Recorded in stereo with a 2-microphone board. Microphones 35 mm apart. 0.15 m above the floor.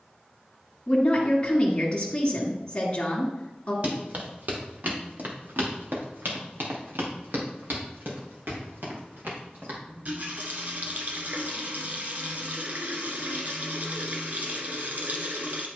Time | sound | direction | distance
0.9 | a woman speaking | 20° left (ahead or behind) | 1.7 m
3.8 | running footsteps | 45° right (ahead or behind) | 2.5 m
9.9 | a running tap | 50° right (ahead or behind) | 1.2 m